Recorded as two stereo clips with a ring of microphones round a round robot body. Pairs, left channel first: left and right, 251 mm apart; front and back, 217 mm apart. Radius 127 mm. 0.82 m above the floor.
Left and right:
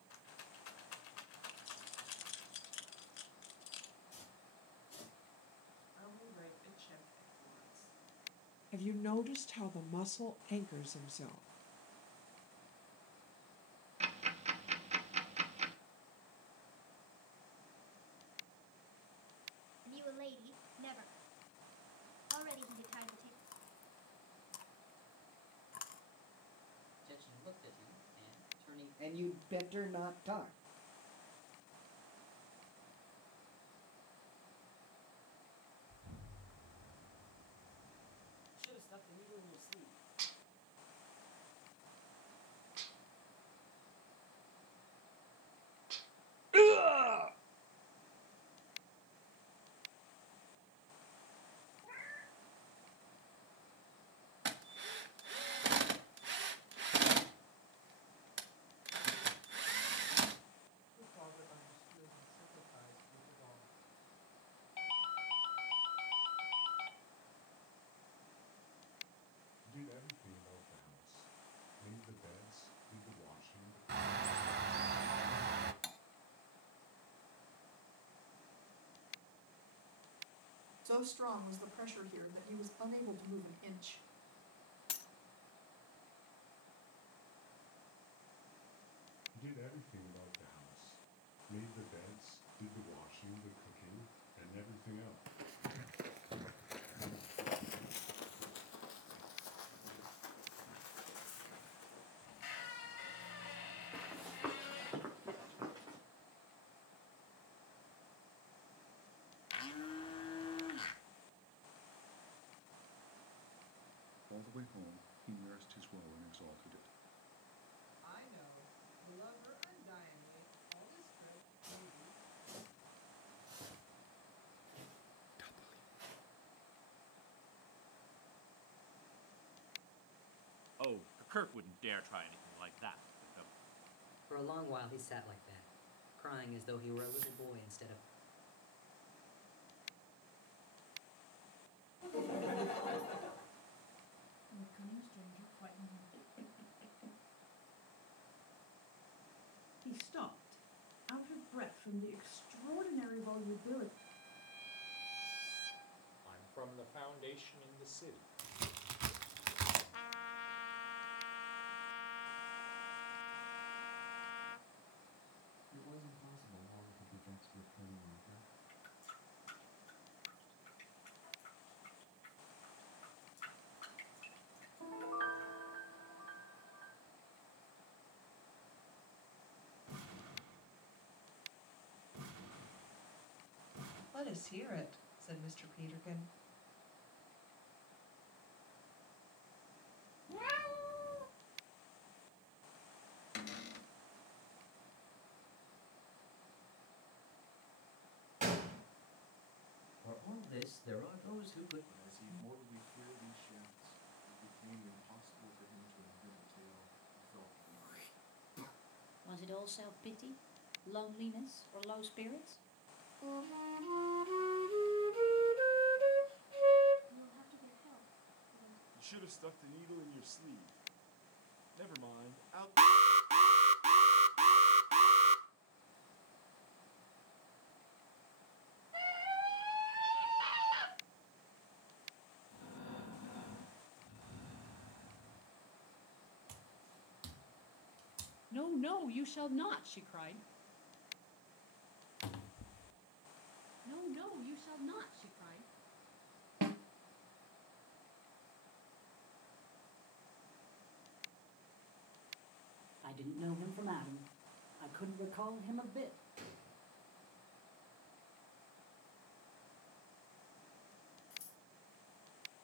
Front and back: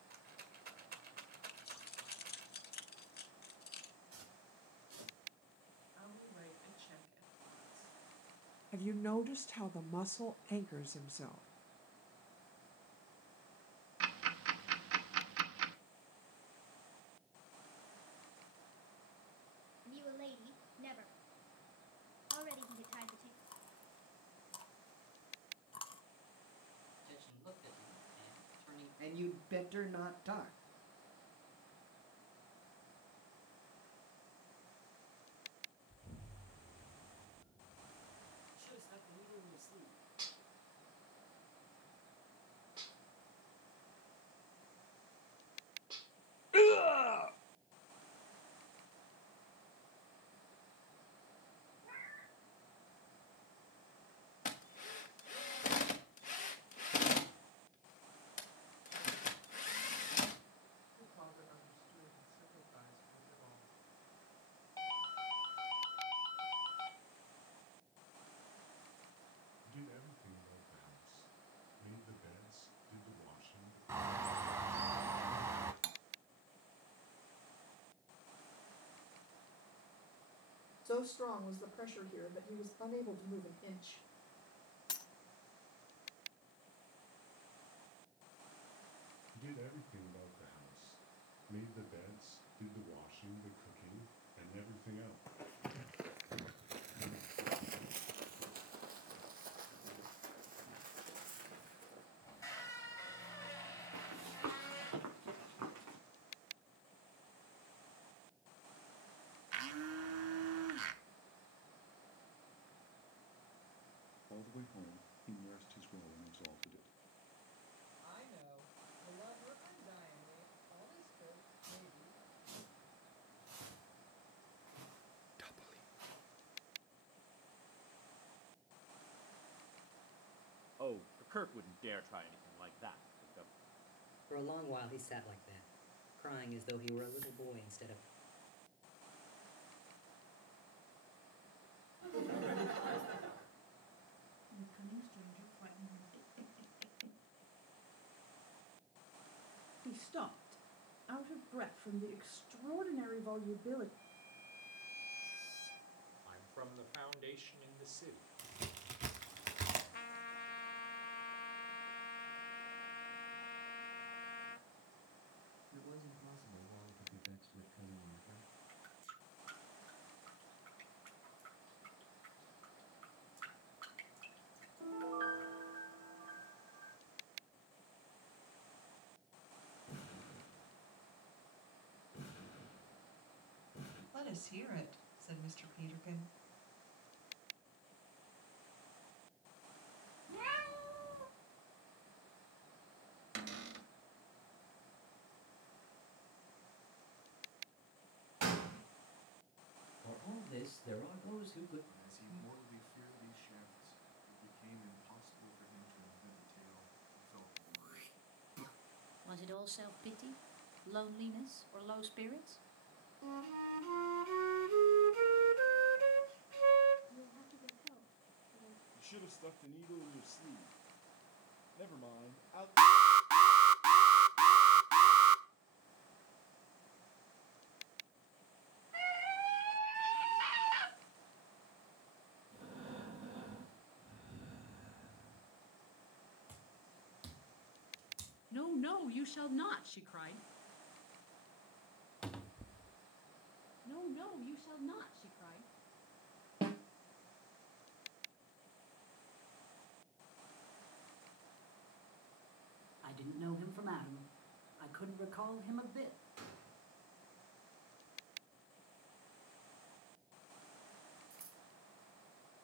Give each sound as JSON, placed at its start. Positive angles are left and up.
{"t": 0.1, "sound": "a rattle", "azimuth_deg": 130, "distance_m": 2.0}
{"t": 1.5, "sound": "keys jangling", "azimuth_deg": 45, "distance_m": 1.4}
{"t": 4.1, "sound": "footsteps", "azimuth_deg": 155, "distance_m": 7.5}
{"t": 6.0, "sound": "a woman speaking", "azimuth_deg": 145, "distance_m": 6.0}
{"t": 8.7, "sound": "a woman speaking", "azimuth_deg": 70, "distance_m": 0.8}
{"t": 14.0, "sound": "ticking", "azimuth_deg": -155, "distance_m": 1.0}
{"t": 19.9, "sound": "a woman speaking", "azimuth_deg": -120, "distance_m": 1.7}
{"t": 22.3, "sound": "chewing", "azimuth_deg": 55, "distance_m": 0.9}
{"t": 27.1, "sound": "a man speaking", "azimuth_deg": -165, "distance_m": 6.5}
{"t": 29.0, "sound": "a man speaking", "azimuth_deg": -155, "distance_m": 1.5}
{"t": 35.9, "sound": "an explosion", "azimuth_deg": -70, "distance_m": 2.0}
{"t": 38.5, "sound": "a man speaking", "azimuth_deg": 160, "distance_m": 6.5}
{"t": 40.2, "sound": "dishes clattering", "azimuth_deg": -105, "distance_m": 1.4}
{"t": 46.5, "sound": "a scream", "azimuth_deg": -40, "distance_m": 1.0}
{"t": 51.8, "sound": "a cat meowing", "azimuth_deg": 170, "distance_m": 7.0}
{"t": 54.5, "sound": "a drill", "azimuth_deg": -50, "distance_m": 1.4}
{"t": 61.0, "sound": "a woman speaking", "azimuth_deg": 165, "distance_m": 5.5}
{"t": 64.8, "sound": "a ringtone", "azimuth_deg": 75, "distance_m": 2.5}
{"t": 69.7, "sound": "a man speaking", "azimuth_deg": 165, "distance_m": 4.0}
{"t": 73.9, "sound": "a bird", "azimuth_deg": -110, "distance_m": 0.8}
{"t": 75.8, "sound": "cutlery clinking", "azimuth_deg": 180, "distance_m": 0.5}
{"t": 80.8, "sound": "a woman speaking", "azimuth_deg": -75, "distance_m": 3.0}
{"t": 84.9, "sound": "a dropped coin", "azimuth_deg": 45, "distance_m": 0.7}
{"t": 89.3, "sound": "a man speaking", "azimuth_deg": 140, "distance_m": 3.5}
{"t": 95.3, "sound": "running footsteps", "azimuth_deg": -75, "distance_m": 1.2}
{"t": 102.2, "sound": "a squeak", "azimuth_deg": 75, "distance_m": 3.5}
{"t": 103.9, "sound": "running footsteps", "azimuth_deg": 180, "distance_m": 5.5}
{"t": 109.5, "sound": "a blender", "azimuth_deg": 160, "distance_m": 1.0}
{"t": 114.3, "sound": "a man speaking", "azimuth_deg": -60, "distance_m": 1.3}
{"t": 118.0, "sound": "a woman speaking", "azimuth_deg": -115, "distance_m": 3.5}
{"t": 121.6, "sound": "footsteps", "azimuth_deg": -175, "distance_m": 5.0}
{"t": 125.4, "sound": "whispering", "azimuth_deg": 90, "distance_m": 0.6}
{"t": 130.8, "sound": "a man speaking", "azimuth_deg": -105, "distance_m": 0.7}
{"t": 134.3, "sound": "a man speaking", "azimuth_deg": 50, "distance_m": 2.5}
{"t": 137.0, "sound": "a whoosh", "azimuth_deg": -100, "distance_m": 0.9}
{"t": 142.0, "sound": "laughter", "azimuth_deg": 160, "distance_m": 4.5}
{"t": 144.5, "sound": "a woman speaking", "azimuth_deg": 160, "distance_m": 7.5}
{"t": 146.1, "sound": "knocking", "azimuth_deg": 170, "distance_m": 4.0}
{"t": 149.8, "sound": "a woman speaking", "azimuth_deg": 115, "distance_m": 3.0}
{"t": 154.0, "sound": "a violin", "azimuth_deg": -75, "distance_m": 3.5}
{"t": 156.2, "sound": "a man speaking", "azimuth_deg": 160, "distance_m": 3.0}
{"t": 158.4, "sound": "a crack", "azimuth_deg": -115, "distance_m": 1.1}
{"t": 159.9, "sound": "a trumpet", "azimuth_deg": 50, "distance_m": 1.0}
{"t": 165.7, "sound": "a man speaking", "azimuth_deg": 150, "distance_m": 6.0}
{"t": 168.7, "sound": "a running tap", "azimuth_deg": 155, "distance_m": 5.5}
{"t": 174.8, "sound": "a piano", "azimuth_deg": -110, "distance_m": 2.5}
{"t": 179.9, "sound": "an explosion", "azimuth_deg": -70, "distance_m": 2.5}
{"t": 184.1, "sound": "a woman speaking", "azimuth_deg": 175, "distance_m": 5.0}
{"t": 190.3, "sound": "a cat meowing", "azimuth_deg": 165, "distance_m": 3.0}
{"t": 193.3, "sound": "a cupboard door", "azimuth_deg": 145, "distance_m": 2.0}
{"t": 198.4, "sound": "a gunshot", "azimuth_deg": -155, "distance_m": 5.0}
{"t": 200.0, "sound": "a man speaking", "azimuth_deg": 50, "distance_m": 2.5}
{"t": 201.9, "sound": "a man speaking", "azimuth_deg": -160, "distance_m": 5.0}
{"t": 207.6, "sound": "throat clearing", "azimuth_deg": 165, "distance_m": 6.5}
{"t": 209.2, "sound": "a woman speaking", "azimuth_deg": 155, "distance_m": 1.6}
{"t": 213.2, "sound": "a flute", "azimuth_deg": -160, "distance_m": 1.1}
{"t": 217.1, "sound": "a woman speaking", "azimuth_deg": -80, "distance_m": 2.5}
{"t": 218.9, "sound": "a man speaking", "azimuth_deg": -60, "distance_m": 1.2}
{"t": 222.8, "sound": "an alarm", "azimuth_deg": -155, "distance_m": 0.6}
{"t": 228.9, "sound": "a scream", "azimuth_deg": -165, "distance_m": 2.5}
{"t": 232.5, "sound": "breathing", "azimuth_deg": 120, "distance_m": 3.5}
{"t": 236.5, "sound": "footsteps", "azimuth_deg": -100, "distance_m": 1.4}
{"t": 238.5, "sound": "a woman speaking", "azimuth_deg": 25, "distance_m": 1.1}
{"t": 242.2, "sound": "a cupboard door", "azimuth_deg": 85, "distance_m": 0.8}
{"t": 243.8, "sound": "a woman speaking", "azimuth_deg": -65, "distance_m": 1.2}
{"t": 246.6, "sound": "a snare drum", "azimuth_deg": -105, "distance_m": 3.0}
{"t": 253.0, "sound": "a man speaking", "azimuth_deg": -155, "distance_m": 2.5}
{"t": 256.4, "sound": "a gunshot", "azimuth_deg": -150, "distance_m": 2.5}
{"t": 261.3, "sound": "scissors", "azimuth_deg": 130, "distance_m": 5.0}